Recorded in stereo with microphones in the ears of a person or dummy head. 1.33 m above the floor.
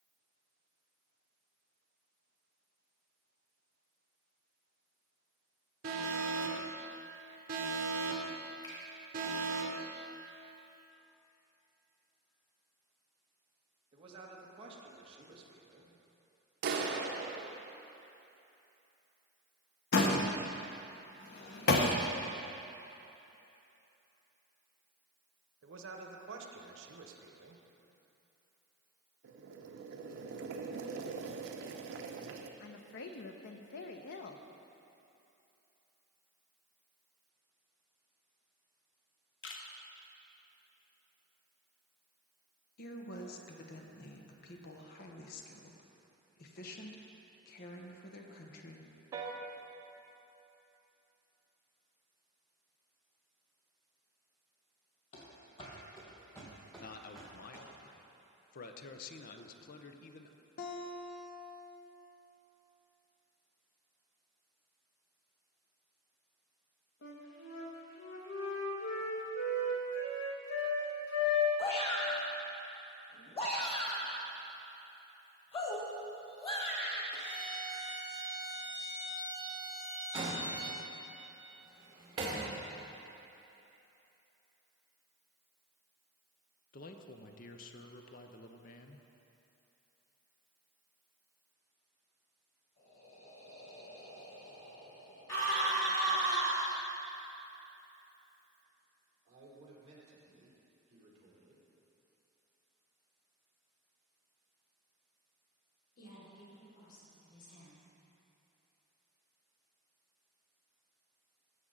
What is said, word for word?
It was out of the question that she was feeling. It was out of the question that she was feeling. I'm afraid you have been very ill. Here was evidently a people highly skilled, efficient, caring for their country. Not out of my own. For at Terracina I was plundered even... Delightful, my dear sir, replied the little man. I would have meant to be, he retorted. He had a beautiful parcel in his hand.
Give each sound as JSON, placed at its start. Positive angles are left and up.
{"t": 5.8, "sound": "an alarm", "side_deg": -50, "distance_m": 1.4}
{"t": 8.6, "sound": "a finger snap", "side_deg": 40, "distance_m": 2.5}
{"t": 13.9, "sound": "a man speaking", "side_deg": -35, "distance_m": 1.6}
{"t": 16.6, "sound": "a clap", "side_deg": -70, "distance_m": 1.1}
{"t": 19.9, "sound": "a door slam", "side_deg": 55, "distance_m": 0.8}
{"t": 25.6, "sound": "a man speaking", "side_deg": -75, "distance_m": 1.2}
{"t": 29.2, "sound": "boiling", "side_deg": -75, "distance_m": 0.7}
{"t": 32.6, "sound": "a woman speaking", "side_deg": 60, "distance_m": 0.7}
{"t": 39.4, "sound": "a camera shutter", "side_deg": 65, "distance_m": 0.9}
{"t": 42.8, "sound": "a woman speaking", "side_deg": 55, "distance_m": 1.2}
{"t": 49.1, "sound": "a piano", "side_deg": -25, "distance_m": 0.9}
{"t": 55.1, "sound": "running footsteps", "side_deg": 40, "distance_m": 2.0}
{"t": 56.8, "sound": "a man speaking", "side_deg": 50, "distance_m": 0.7}
{"t": 60.6, "sound": "a guitar", "side_deg": 55, "distance_m": 0.8}
{"t": 67.0, "sound": "a flute", "side_deg": 75, "distance_m": 1.2}
{"t": 71.6, "sound": "a shout", "side_deg": 30, "distance_m": 1.7}
{"t": 77.1, "sound": "a violin", "side_deg": -35, "distance_m": 2.5}
{"t": 80.1, "sound": "a door slam", "side_deg": -30, "distance_m": 2.5}
{"t": 86.7, "sound": "a man speaking", "side_deg": 45, "distance_m": 0.6}
{"t": 92.8, "sound": "breathing", "side_deg": 45, "distance_m": 2.5}
{"t": 95.3, "sound": "a scream", "side_deg": 15, "distance_m": 2.5}
{"t": 99.3, "sound": "a man speaking", "side_deg": -45, "distance_m": 3.5}
{"t": 106.0, "sound": "a woman speaking", "side_deg": 55, "distance_m": 3.5}